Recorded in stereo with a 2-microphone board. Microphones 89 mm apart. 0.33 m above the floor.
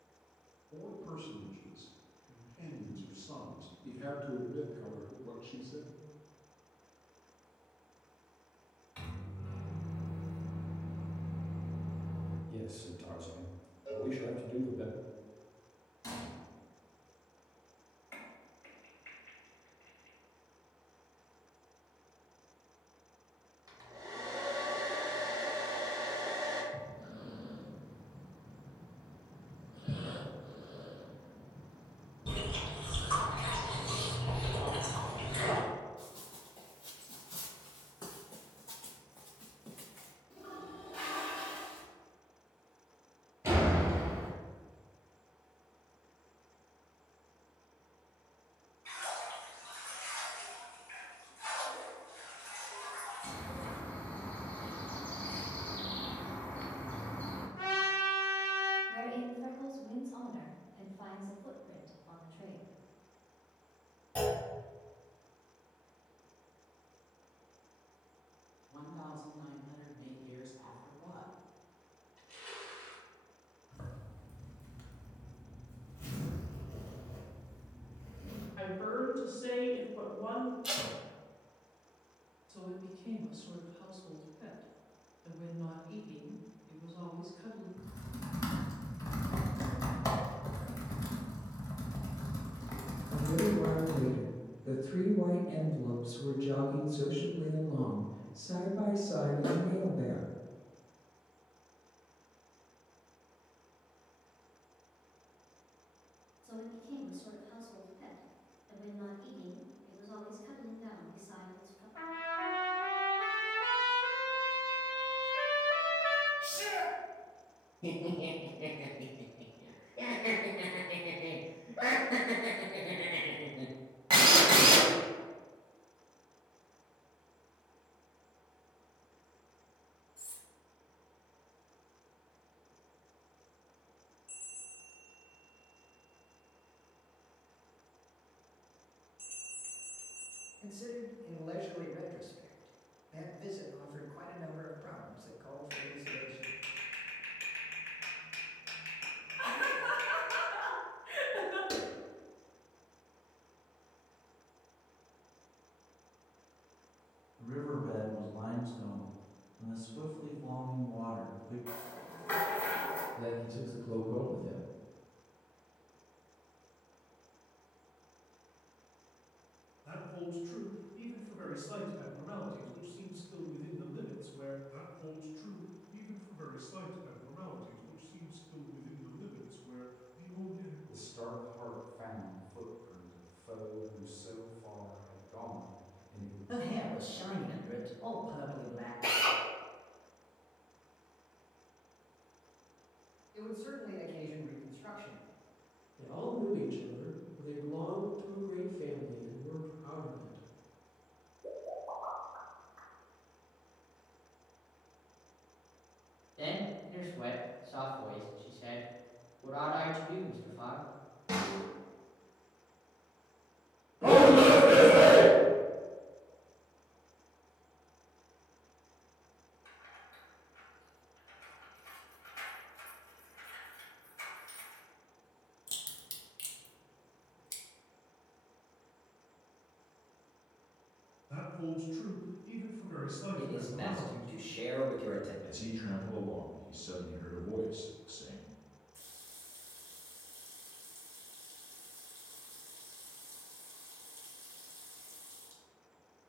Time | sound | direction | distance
0.7 | a man speaking | 35° left (ahead or behind) | 1.1 m
3.8 | a man speaking | 20° left (ahead or behind) | 1.8 m
9.0 | a microwave | 15° left (ahead or behind) | 0.9 m
12.5 | a man speaking | centre (ahead or behind) | 1.0 m
13.8 | a cowbell | 45° left (ahead or behind) | 1.9 m
16.0 | a gunshot | 45° left (ahead or behind) | 0.8 m
18.1 | a crack | 25° left (ahead or behind) | 0.9 m
23.7 | a hair dryer | 40° right (ahead or behind) | 0.8 m
26.7 | breathing | 50° left (ahead or behind) | 0.9 m
32.3 | chewing | 80° left | 1.8 m
36.0 | running footsteps | 80° left | 1.8 m
40.3 | a toilet flushing | 15° left (ahead or behind) | 0.9 m
43.4 | a door slam | 35° right (ahead or behind) | 0.9 m
48.9 | a splash | 30° left (ahead or behind) | 1.1 m
53.2 | a bird | 20° left (ahead or behind) | 0.6 m
57.6 | a trumpet | 65° left (ahead or behind) | 1.1 m
58.9 | a woman speaking | 50° left (ahead or behind) | 1.7 m
64.2 | a clunk | 15° left (ahead or behind) | 1.1 m
68.7 | a woman speaking | 40° left (ahead or behind) | 2.0 m
72.2 | crushing | 10° left (ahead or behind) | 1.0 m
73.7 | a zipper | 30° left (ahead or behind) | 0.7 m
78.6 | a woman speaking | 25° left (ahead or behind) | 1.2 m
80.6 | tape being pulled | 5° right (ahead or behind) | 0.5 m
82.5 | a woman speaking | 10° right (ahead or behind) | 0.9 m
87.8 | typing on a keyboard | 40° left (ahead or behind) | 0.6 m
93.1 | a woman speaking | 40° left (ahead or behind) | 1.7 m
99.4 | a snare drum | 80° left | 1.0 m
106.4 | a woman speaking | 20° left (ahead or behind) | 1.4 m
112.0 | a trumpet | 40° left (ahead or behind) | 1.9 m
116.4 | a shout | 25° left (ahead or behind) | 1.2 m
117.8 | laughter | 45° left (ahead or behind) | 1.3 m
124.1 | a drill | 70° right (ahead or behind) | 0.7 m
130.2 | cutlery clinking | 55° left (ahead or behind) | 0.8 m
134.3 | a bell | 25° right (ahead or behind) | 1.0 m
140.6 | a man speaking | 5° right (ahead or behind) | 0.9 m
145.7 | a clap | 30° right (ahead or behind) | 0.9 m
149.4 | laughter | 15° left (ahead or behind) | 0.8 m
151.7 | a clap | 65° left (ahead or behind) | 1.9 m
157.4 | a man speaking | 35° left (ahead or behind) | 1.9 m
161.7 | a rattle | 25° left (ahead or behind) | 0.8 m
163.2 | a man speaking | 35° right (ahead or behind) | 1.6 m
169.8 | a man speaking | 30° left (ahead or behind) | 1.5 m
174.7 | a man speaking | 25° left (ahead or behind) | 0.9 m
180.9 | a man speaking | 30° left (ahead or behind) | 1.4 m
186.5 | a man speaking | 20° left (ahead or behind) | 1.1 m
189.0 | a drill | 50° left (ahead or behind) | 1.2 m
193.3 | a man speaking | 50° left (ahead or behind) | 1.9 m
196.0 | a woman speaking | 45° left (ahead or behind) | 1.1 m
201.4 | a pop | 20° right (ahead or behind) | 1.3 m
206.4 | a man speaking | 55° left (ahead or behind) | 1.7 m
211.3 | a snare drum | 45° right (ahead or behind) | 0.7 m
214.0 | a shout | 25° right (ahead or behind) | 1.0 m
219.7 | keys jangling | 40° left (ahead or behind) | 1.2 m
225.7 | a crack | 40° left (ahead or behind) | 0.6 m
231.3 | a man speaking | 45° left (ahead or behind) | 1.9 m
233.4 | a man speaking | 10° left (ahead or behind) | 0.9 m
235.4 | a man speaking | 20° left (ahead or behind) | 1.7 m
238.9 | a running tap | 30° right (ahead or behind) | 0.6 m